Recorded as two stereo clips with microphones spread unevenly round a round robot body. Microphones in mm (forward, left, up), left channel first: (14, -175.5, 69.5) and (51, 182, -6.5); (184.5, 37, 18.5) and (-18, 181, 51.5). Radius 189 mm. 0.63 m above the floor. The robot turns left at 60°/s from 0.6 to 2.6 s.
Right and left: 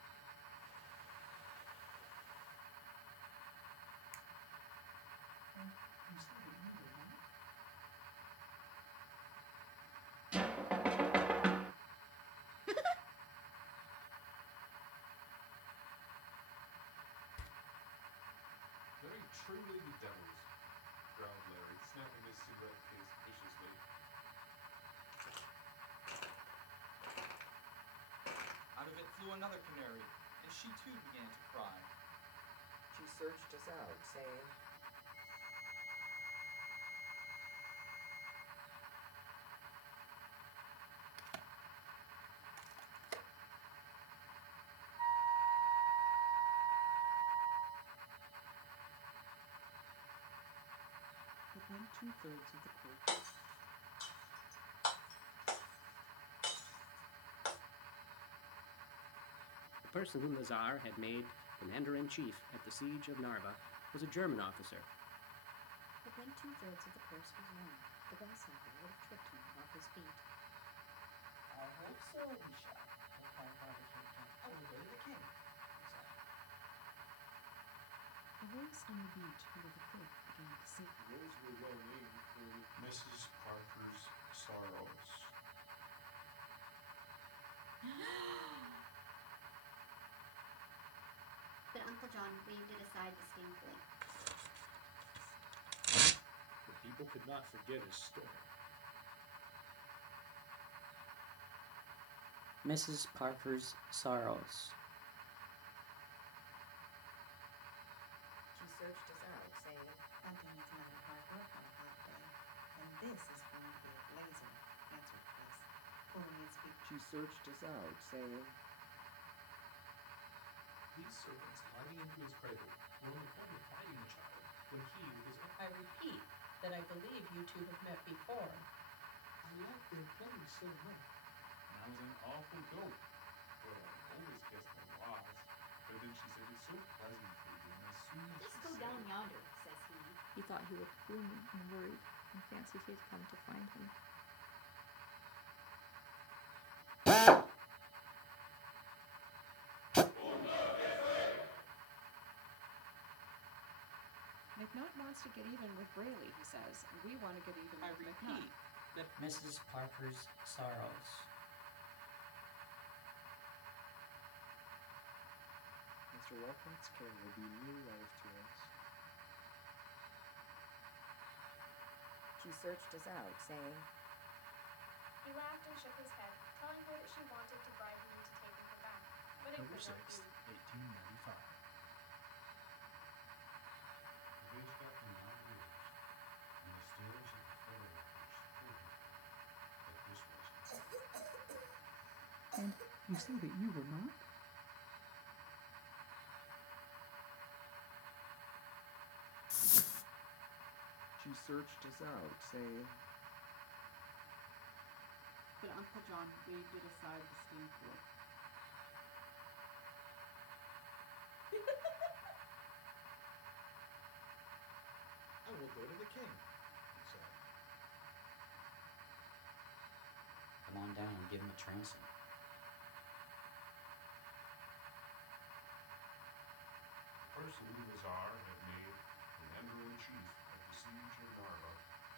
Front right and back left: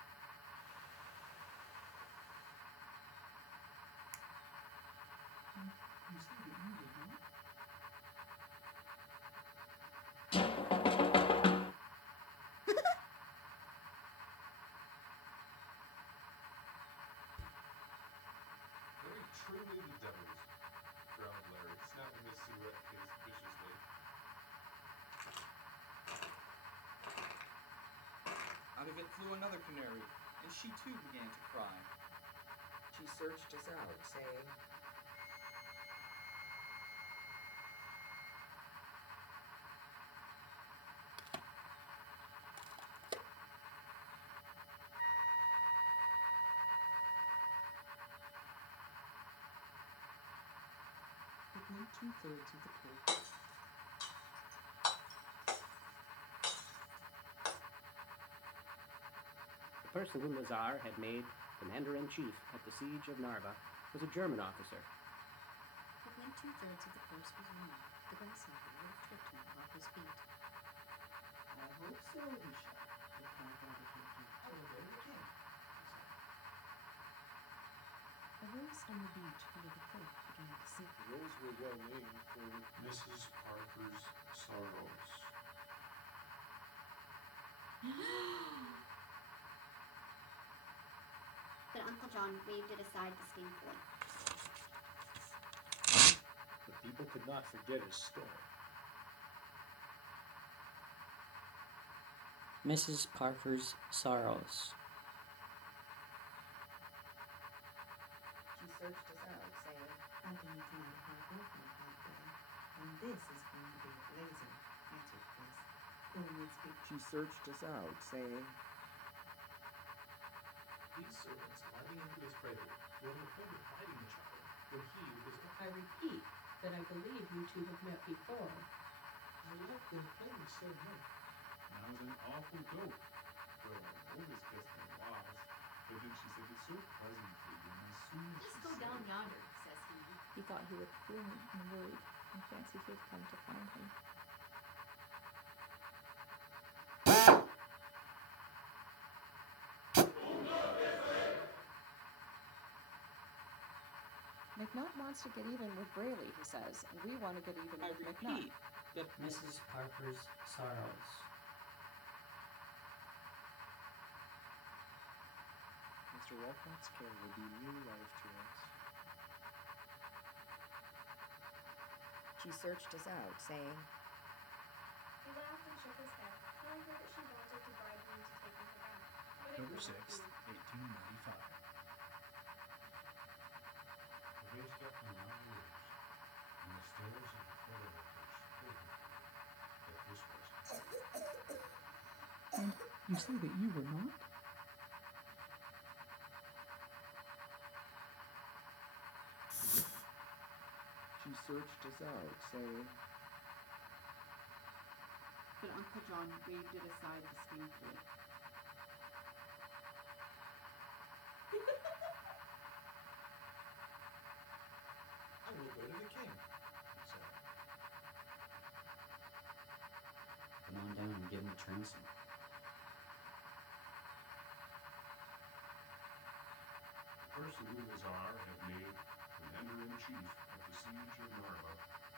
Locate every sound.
4.1 s a finger snap: 75° left, 0.7 m
5.5 s a woman speaking: 80° right, 4 m
10.3 s knocking: 15° left, 0.5 m
12.7 s a giggle: 20° left, 0.6 m
17.4 s a door slam: 130° right, 0.8 m
19.0 s a man speaking: 75° right, 3.5 m
25.1 s a crack: 40° right, 3 m
28.8 s a man speaking: 90° left, 1.7 m
32.9 s a woman speaking: 5° left, 2.5 m
35.1 s a flute: 65° right, 4.5 m
41.2 s a crack: 70° left, 1.3 m
45.0 s a flute: 10° left, 1.2 m
51.5 s a woman speaking: 10° left, 1.2 m
53.1 s hammering: 35° right, 2.5 m
59.8 s a man speaking: 125° right, 0.5 m
66.0 s a woman speaking: 15° right, 1.5 m
71.5 s a woman speaking: 85° right, 4 m
74.4 s a man speaking: 70° right, 4 m
78.4 s a woman speaking: 50° right, 0.8 m
81.0 s a man speaking: 35° left, 2 m
82.8 s a man speaking: 75° right, 4 m
87.8 s a gasp: 115° left, 1.0 m
91.7 s a woman speaking: 25° left, 3 m
94.0 s tearing paper: 140° left, 0.5 m
96.7 s a man speaking: 70° left, 1.6 m
102.6 s a man speaking: 90° left, 0.6 m
108.5 s a woman speaking: 125° right, 1.0 m
110.2 s a woman speaking: 85° right, 2 m
116.8 s a woman speaking: 60° left, 0.6 m
120.9 s a man speaking: 70° right, 3.5 m
125.6 s a woman speaking: 90° right, 2.5 m
129.4 s a man speaking: 60° right, 3 m
131.7 s a man speaking: 65° right, 3 m
138.3 s a woman speaking: 20° right, 2.5 m
140.4 s a woman speaking: 150° right, 0.6 m
147.1 s a drill: 175° left, 0.5 m
150.1 s a shout: 55° right, 3 m
154.6 s a woman speaking: 65° left, 1.0 m
157.8 s a woman speaking: 75° left, 1.1 m
159.2 s a man speaking: 95° right, 3 m
166.1 s a man speaking: 30° right, 0.9 m
172.4 s a woman speaking: straight ahead, 0.6 m
175.2 s a woman speaking: 100° right, 2 m
179.4 s a man speaking: 105° left, 1.2 m
184.4 s a man speaking: 60° right, 4 m
190.7 s a cough: 80° left, 2.0 m
192.6 s a woman speaking: 90° left, 0.6 m
199.5 s a whoosh: 90° right, 1.0 m
201.2 s a woman speaking: 60° right, 0.6 m
205.6 s a woman speaking: 120° left, 1.1 m
211.5 s a giggle: 70° right, 2.0 m
215.4 s a man speaking: 30° right, 2 m
220.7 s a man speaking: 80° right, 1.9 m
227.2 s a man speaking: 65° right, 4.5 m